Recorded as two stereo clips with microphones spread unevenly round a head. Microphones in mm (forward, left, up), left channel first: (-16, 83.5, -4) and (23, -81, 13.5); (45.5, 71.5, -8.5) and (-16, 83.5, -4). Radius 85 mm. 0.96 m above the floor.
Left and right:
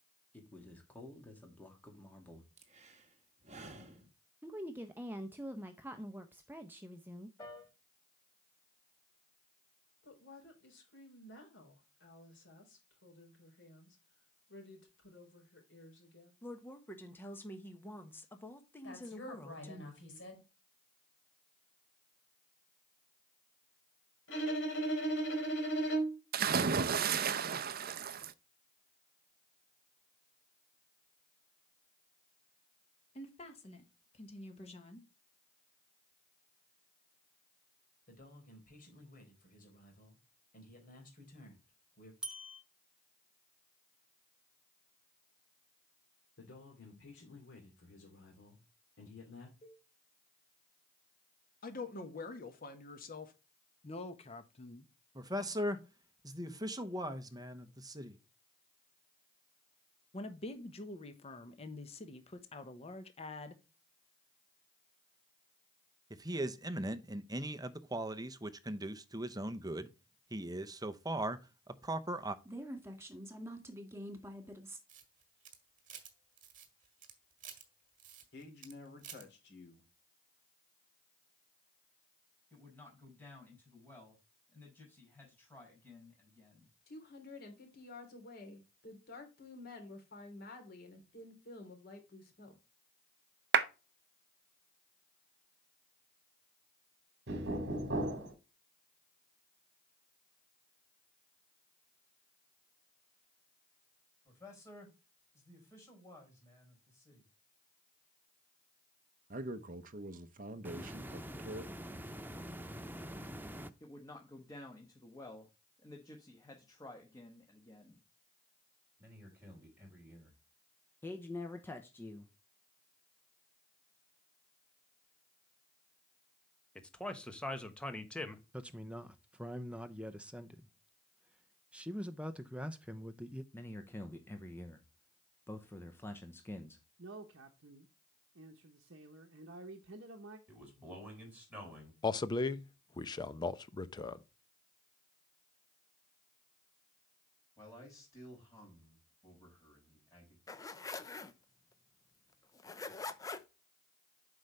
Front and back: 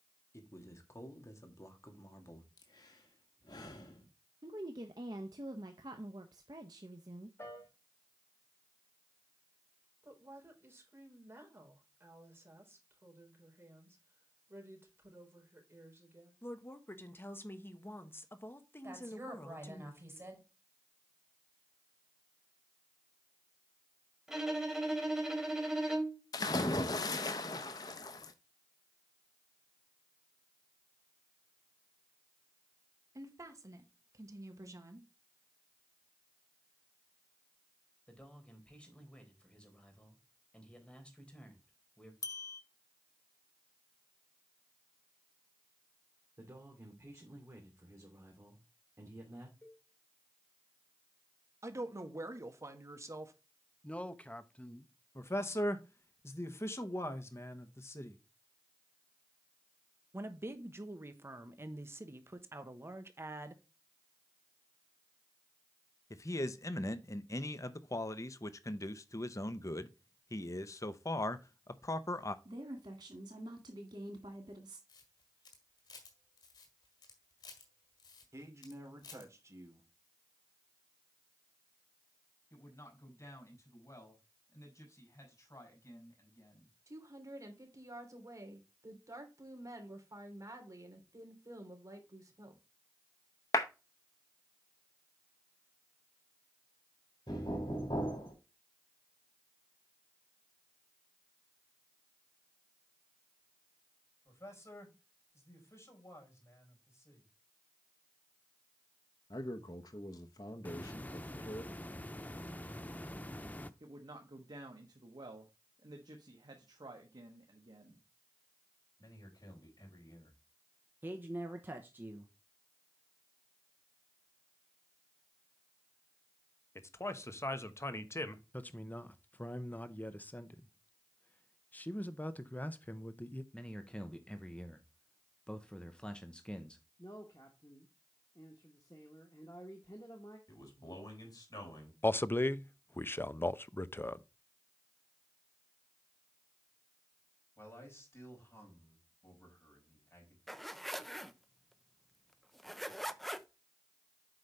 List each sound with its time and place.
0.3 s a man speaking: 25° left, 2 m
2.6 s breathing: 25° right, 1.5 m
4.4 s a woman speaking: 160° right, 0.5 m
7.4 s a piano: 35° left, 5 m
10.0 s a woman speaking: 115° left, 4 m
16.4 s a woman speaking: 30° left, 1.3 m
18.8 s a woman speaking: 120° left, 5 m
24.3 s a violin: 85° left, 3.5 m
26.3 s a splash: 40° right, 0.5 m
33.1 s a woman speaking: 150° left, 1.3 m
38.1 s a man speaking: 60° left, 3.5 m
42.2 s a bell: 5° left, 0.8 m
46.4 s a man speaking: 125° left, 2.5 m
49.6 s a cowbell: 45° left, 5 m
51.6 s a woman speaking: 135° left, 1.5 m
53.8 s a man speaking: 55° left, 1.0 m
55.1 s a man speaking: 10° right, 1.0 m
60.1 s a woman speaking: 135° left, 1.0 m
66.1 s a man speaking: 5° right, 0.7 m
72.5 s a woman speaking: 155° right, 1.7 m
74.9 s a camera shutter: 35° right, 1.7 m
78.3 s a man speaking: 130° left, 3 m
82.5 s a man speaking: 25° left, 5 m
86.9 s a woman speaking: 140° left, 3 m
93.5 s a clap: 55° right, 0.6 m
97.3 s knocking: 50° right, 1.5 m
104.2 s a man speaking: 30° left, 5.5 m
109.3 s a man speaking: 35° right, 0.7 m
110.7 s a hiss: 30° right, 0.5 m
113.8 s a man speaking: 170° left, 1.1 m
119.0 s a man speaking: 5° left, 4 m
121.0 s a man speaking: 155° left, 0.9 m
126.8 s a man speaking: 25° left, 1.0 m
128.5 s a man speaking: 10° left, 0.6 m
133.5 s a man speaking: 45° left, 0.9 m
137.0 s a man speaking: 65° right, 0.9 m
140.5 s a man speaking: 5° left, 4.5 m
142.0 s a man speaking: 40° left, 0.6 m
147.6 s a man speaking: 30° left, 5 m
150.5 s a zipper: 70° left, 0.6 m